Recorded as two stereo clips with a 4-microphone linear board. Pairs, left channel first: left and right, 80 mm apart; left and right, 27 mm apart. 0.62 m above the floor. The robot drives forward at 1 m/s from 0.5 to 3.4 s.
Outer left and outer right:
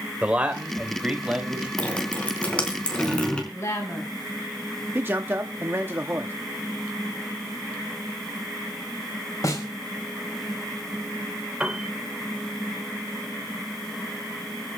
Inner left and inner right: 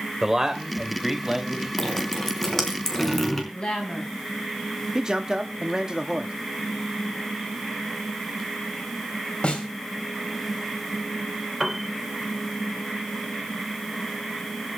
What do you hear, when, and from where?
0.2 s a man speaking: 15° right (ahead or behind), 2.5 m; by 1.7 s 10° right (ahead or behind), 3.5 m
1.8 s dripping: 20° left (ahead or behind), 3 m; by 3.4 s 15° left (ahead or behind), 4.5 m
3.5 s a woman speaking: 40° left (ahead or behind), 4.5 m
5.0 s a man speaking: 30° right (ahead or behind), 0.9 m
9.4 s a snare drum: 50° left (ahead or behind), 3 m
11.6 s a piano: 15° right (ahead or behind), 1.4 m